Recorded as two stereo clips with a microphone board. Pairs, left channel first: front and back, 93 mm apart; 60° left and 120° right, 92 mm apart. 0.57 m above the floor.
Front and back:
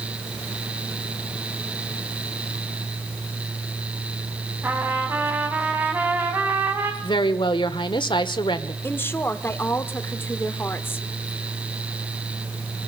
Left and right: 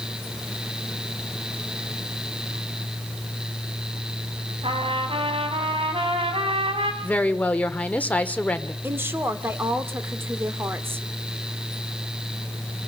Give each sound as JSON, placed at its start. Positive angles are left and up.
{"t": 4.6, "sound": "a trumpet", "azimuth_deg": -110, "distance_m": 3.5}
{"t": 7.0, "sound": "a woman speaking", "azimuth_deg": -10, "distance_m": 1.5}
{"t": 8.8, "sound": "a woman speaking", "azimuth_deg": -60, "distance_m": 1.6}